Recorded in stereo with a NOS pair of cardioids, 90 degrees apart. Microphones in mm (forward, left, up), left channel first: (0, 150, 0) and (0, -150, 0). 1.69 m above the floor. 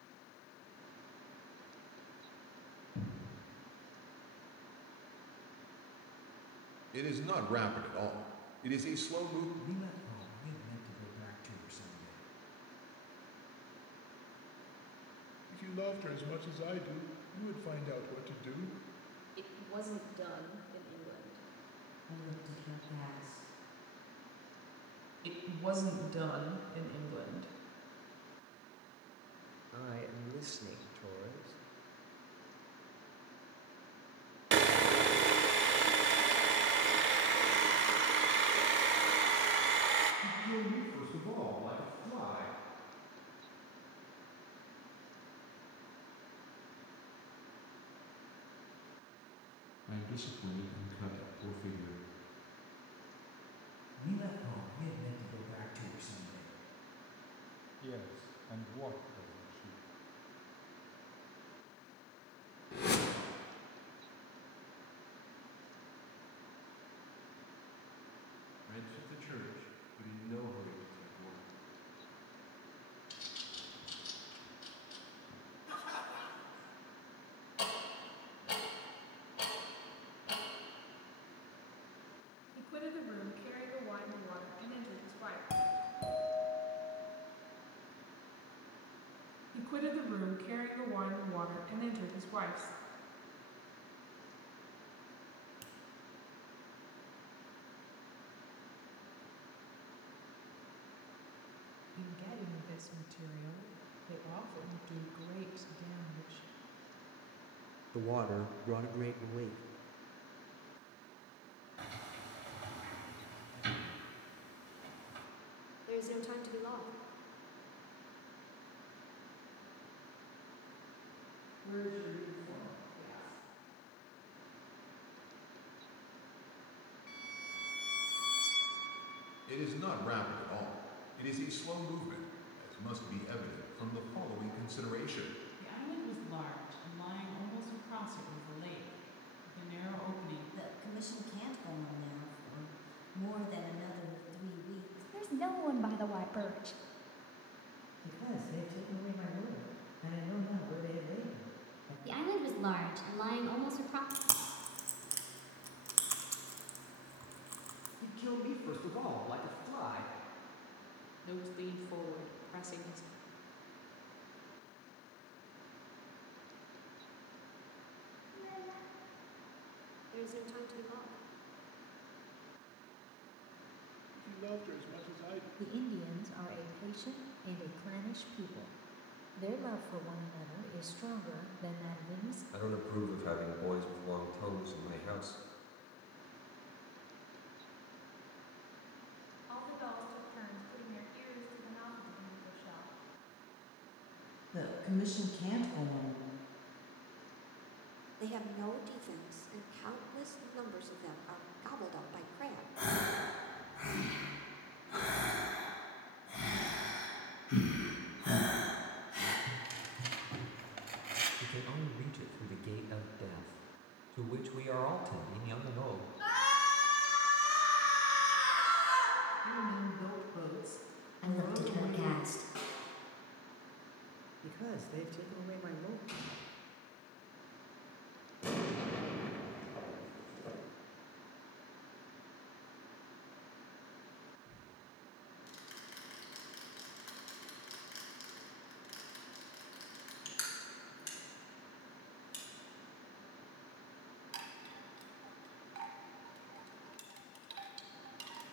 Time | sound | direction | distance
3.0 | a cupboard door | 60° left | 1.1 m
6.9 | a man speaking | 35° right | 0.6 m
9.6 | a man speaking | 50° left | 1.0 m
15.5 | a man speaking | 35° left | 0.7 m
19.4 | a woman speaking | 65° right | 0.7 m
22.1 | a woman speaking | 60° left | 1.1 m
25.2 | a woman speaking | 65° right | 1.0 m
29.7 | a man speaking | 35° right | 0.5 m
34.5 | sawing | 40° right | 0.6 m
40.2 | a man speaking | 70° left | 2 m
49.9 | a man speaking | 50° left | 1.1 m
54.0 | a man speaking | 70° left | 1.5 m
57.8 | a man speaking | 10° left | 0.6 m
62.7 | a whoosh | 35° left | 0.5 m
68.7 | a man speaking | 70° left | 1.5 m
73.1 | a bird | 45° left | 0.9 m
75.7 | laughter | 60° left | 0.8 m
77.6 | ticking | 55° left | 1.0 m
82.5 | a woman speaking | 60° left | 1.5 m
85.5 | a doorbell | 60° left | 1.3 m
89.5 | a woman speaking | 55° right | 1.1 m
95.6 | a finger snap | 45° right | 0.9 m
101.9 | a woman speaking | 60° right | 0.9 m
107.9 | a man speaking | 45° right | 0.5 m
111.8 | a sliding door | 35° right | 0.7 m
115.9 | a woman speaking | 60° left | 0.8 m
121.6 | a woman speaking | 70° left | 2 m
127.1 | a violin | 70° left | 0.8 m
129.5 | a man speaking | 65° left | 1.1 m
135.6 | a woman speaking | 70° left | 1.4 m
140.5 | a woman speaking | 60° left | 1.4 m
145.1 | a woman speaking | 5° left | 0.6 m
148.0 | a man speaking | 70° left | 1.3 m
152.1 | a woman speaking | 65° right | 1.0 m
154.1 | chewing | 10° right | 0.6 m
158.0 | a man speaking | 65° left | 0.7 m
161.2 | a woman speaking | 70° left | 1.0 m
168.3 | a child speaking | 70° left | 1.7 m
170.1 | a woman speaking | 50° right | 0.7 m
174.2 | a man speaking | 60° right | 0.5 m
175.6 | a woman speaking | 15° right | 0.5 m
182.5 | a man speaking | 55° left | 0.9 m
189.5 | a woman speaking | 55° left | 1.1 m
194.5 | a woman speaking | 40° left | 0.9 m
198.2 | a woman speaking | 65° right | 0.7 m
202.8 | a gasp | 60° left | 1.3 m
209.5 | tearing paper | 30° right | 0.7 m
211.4 | a man speaking | 60° right | 0.8 m
216.2 | a shout | 65° left | 1.8 m
219.4 | a woman speaking | 55° left | 1.2 m
221.2 | a woman speaking | 70° left | 1.2 m
222.6 | a snare drum | 65° left | 1.8 m
224.4 | a man speaking | 50° right | 0.7 m
226.1 | an explosion | 65° left | 1.7 m
228.4 | an explosion | 5° left | 0.5 m
234.5 | ticking | 65° left | 1.4 m
240.2 | crushing | 65° left | 1.7 m
244.3 | a chime | 60° right | 1.0 m